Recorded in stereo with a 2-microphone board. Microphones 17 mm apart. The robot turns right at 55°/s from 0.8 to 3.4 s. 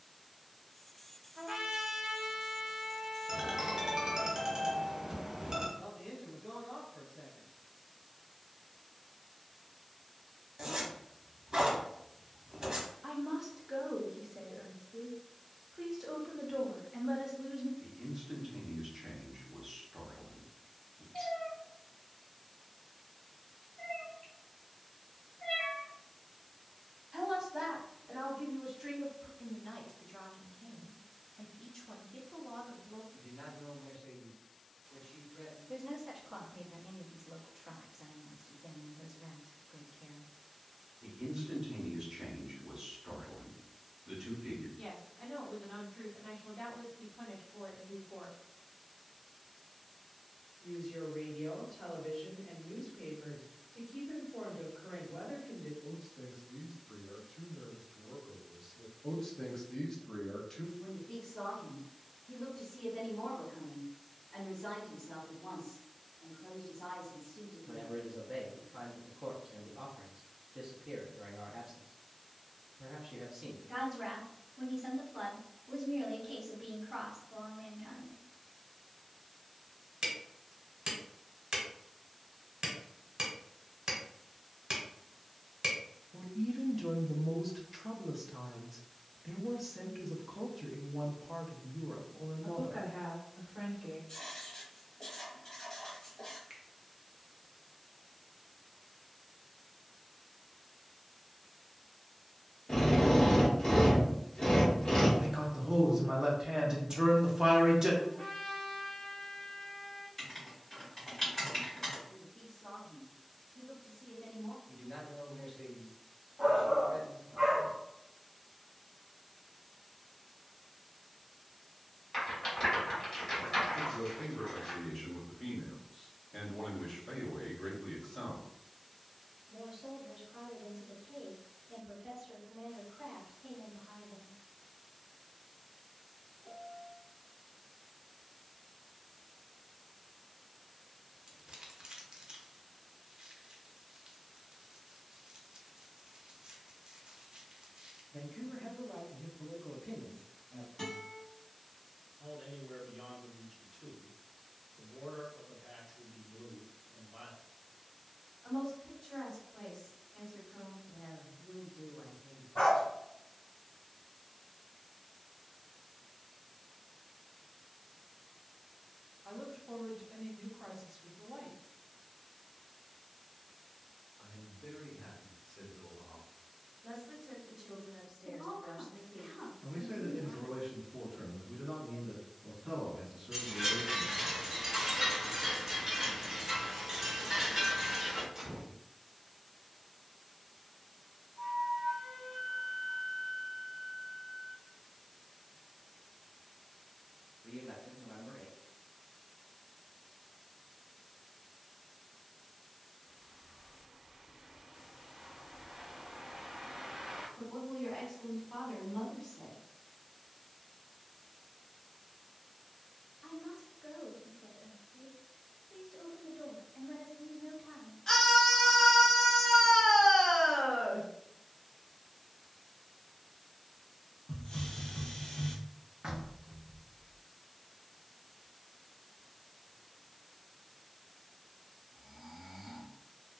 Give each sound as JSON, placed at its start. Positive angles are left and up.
{"t": 1.4, "sound": "a trumpet", "azimuth_deg": -145, "distance_m": 0.7}
{"t": 3.3, "sound": "a ringtone", "side_deg": -45, "distance_m": 0.6}
{"t": 5.8, "sound": "a man speaking", "side_deg": 15, "distance_m": 0.7}
{"t": 10.6, "sound": "a zipper", "side_deg": -40, "distance_m": 0.6}
{"t": 13.0, "sound": "a woman speaking", "side_deg": -20, "distance_m": 0.6}
{"t": 17.8, "sound": "a man speaking", "side_deg": -30, "distance_m": 0.8}
{"t": 21.1, "sound": "a cat meowing", "side_deg": 70, "distance_m": 1.1}
{"t": 27.1, "sound": "a woman speaking", "side_deg": -45, "distance_m": 1.1}
{"t": 29.4, "sound": "a woman speaking", "side_deg": 30, "distance_m": 0.6}
{"t": 33.1, "sound": "a man speaking", "side_deg": 60, "distance_m": 1.0}
{"t": 35.7, "sound": "a woman speaking", "side_deg": -15, "distance_m": 0.6}
{"t": 41.0, "sound": "a man speaking", "side_deg": -45, "distance_m": 0.9}
{"t": 44.8, "sound": "a woman speaking", "side_deg": 40, "distance_m": 1.5}
{"t": 50.6, "sound": "a woman speaking", "side_deg": 30, "distance_m": 1.4}
{"t": 55.8, "sound": "a man speaking", "side_deg": -25, "distance_m": 1.7}
{"t": 59.0, "sound": "a man speaking", "side_deg": 30, "distance_m": 0.6}
{"t": 60.8, "sound": "a woman speaking", "side_deg": 40, "distance_m": 1.6}
{"t": 67.7, "sound": "a man speaking", "side_deg": -30, "distance_m": 0.5}
{"t": 73.7, "sound": "a woman speaking", "side_deg": 0, "distance_m": 1.3}
{"t": 80.0, "sound": "hammering", "side_deg": -50, "distance_m": 0.9}
{"t": 86.1, "sound": "a woman speaking", "side_deg": -10, "distance_m": 0.6}
{"t": 92.4, "sound": "a woman speaking", "side_deg": -20, "distance_m": 1.2}
{"t": 94.1, "sound": "writing", "side_deg": 40, "distance_m": 0.7}
{"t": 96.5, "sound": "a finger snap", "side_deg": -30, "distance_m": 0.6}
{"t": 102.7, "sound": "a drill", "side_deg": 50, "distance_m": 0.9}
{"t": 105.2, "sound": "a man speaking", "side_deg": -40, "distance_m": 0.7}
{"t": 108.0, "sound": "a trumpet", "side_deg": 40, "distance_m": 1.5}
{"t": 110.2, "sound": "writing", "side_deg": 20, "distance_m": 1.7}
{"t": 112.1, "sound": "a woman speaking", "side_deg": 30, "distance_m": 0.8}
{"t": 114.7, "sound": "a man speaking", "side_deg": 30, "distance_m": 1.2}
{"t": 116.4, "sound": "a shout", "side_deg": -25, "distance_m": 0.6}
{"t": 122.1, "sound": "a rattle", "side_deg": 30, "distance_m": 1.4}
{"t": 123.8, "sound": "a man speaking", "side_deg": 30, "distance_m": 1.1}
{"t": 129.5, "sound": "a woman speaking", "side_deg": -30, "distance_m": 0.9}
{"t": 136.4, "sound": "a piano", "side_deg": 50, "distance_m": 1.0}
{"t": 141.3, "sound": "crumpling", "side_deg": -60, "distance_m": 0.5}
{"t": 148.1, "sound": "a man speaking", "side_deg": 25, "distance_m": 0.6}
{"t": 150.8, "sound": "a guitar", "side_deg": 30, "distance_m": 1.8}
{"t": 152.2, "sound": "a man speaking", "side_deg": -20, "distance_m": 1.6}
{"t": 158.4, "sound": "a woman speaking", "side_deg": 30, "distance_m": 1.5}
{"t": 160.9, "sound": "a woman speaking", "side_deg": 25, "distance_m": 0.7}
{"t": 162.6, "sound": "a dog barking", "side_deg": 65, "distance_m": 1.0}
{"t": 169.2, "sound": "a woman speaking", "side_deg": -15, "distance_m": 0.7}
{"t": 174.2, "sound": "a man speaking", "side_deg": 50, "distance_m": 1.1}
{"t": 176.8, "sound": "a woman speaking", "side_deg": -25, "distance_m": 1.2}
{"t": 178.2, "sound": "a woman speaking", "side_deg": -15, "distance_m": 0.8}
{"t": 179.6, "sound": "a man speaking", "side_deg": -20, "distance_m": 1.7}
{"t": 183.3, "sound": "a chime", "side_deg": -35, "distance_m": 1.4}
{"t": 188.3, "sound": "a gunshot", "side_deg": -30, "distance_m": 0.5}
{"t": 191.4, "sound": "a flute", "side_deg": 45, "distance_m": 1.3}
{"t": 197.4, "sound": "a man speaking", "side_deg": 5, "distance_m": 0.6}
{"t": 203.1, "sound": "a bird", "side_deg": -65, "distance_m": 0.7}
{"t": 207.4, "sound": "a woman speaking", "side_deg": 40, "distance_m": 1.1}
{"t": 213.2, "sound": "a woman speaking", "side_deg": 10, "distance_m": 0.7}
{"t": 218.1, "sound": "a scream", "side_deg": 30, "distance_m": 0.7}
{"t": 224.3, "sound": "a hiss", "side_deg": 50, "distance_m": 0.5}
{"t": 226.0, "sound": "knocking", "side_deg": -50, "distance_m": 0.7}
{"t": 231.9, "sound": "snoring", "side_deg": -35, "distance_m": 0.9}